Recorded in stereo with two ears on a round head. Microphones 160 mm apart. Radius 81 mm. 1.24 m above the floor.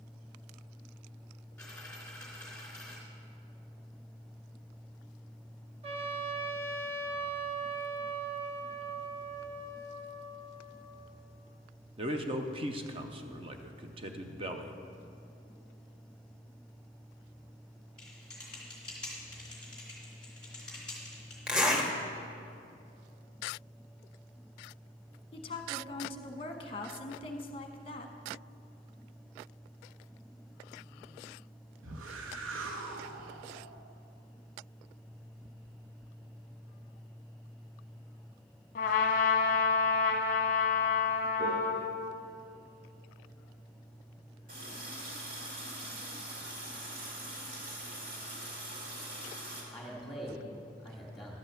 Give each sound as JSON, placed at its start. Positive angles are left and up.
{"t": 1.6, "sound": "a dropped coin", "side_deg": 5, "distance_m": 3.0}
{"t": 5.8, "sound": "a trumpet", "side_deg": -35, "distance_m": 0.8}
{"t": 12.0, "sound": "a man speaking", "side_deg": -30, "distance_m": 0.7}
{"t": 18.0, "sound": "typing on a keyboard", "side_deg": 5, "distance_m": 2.5}
{"t": 21.5, "sound": "a zipper", "side_deg": -5, "distance_m": 1.3}
{"t": 25.3, "sound": "a woman speaking", "side_deg": 30, "distance_m": 1.0}
{"t": 31.8, "sound": "a whoosh", "side_deg": -85, "distance_m": 0.9}
{"t": 38.8, "sound": "a trumpet", "side_deg": 45, "distance_m": 0.7}
{"t": 41.4, "sound": "a piano", "side_deg": -55, "distance_m": 3.5}
{"t": 44.5, "sound": "a running tap", "side_deg": -50, "distance_m": 2.5}
{"t": 49.7, "sound": "a man speaking", "side_deg": 0, "distance_m": 3.0}